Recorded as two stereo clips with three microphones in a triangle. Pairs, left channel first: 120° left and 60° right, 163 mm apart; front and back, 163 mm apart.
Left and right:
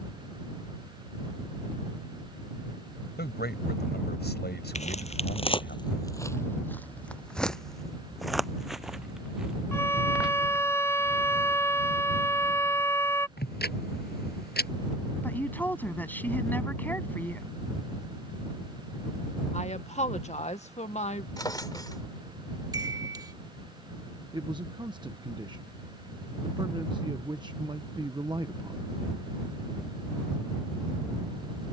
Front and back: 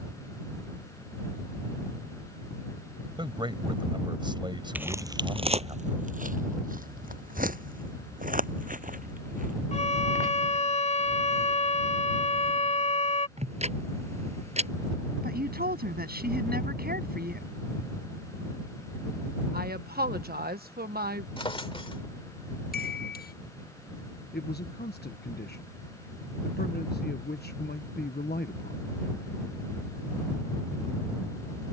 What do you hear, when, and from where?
3.2 s a man speaking: 120° left
4.8 s footsteps: 105° left; by 10.6 s 145° right
9.7 s a violin: 45° left
13.4 s ticking: 130° left
15.2 s a woman speaking: 160° right
19.5 s a woman speaking: 165° left
21.4 s a drawer: 55° left
22.7 s a chime: 5° left
24.3 s a man speaking: 5° left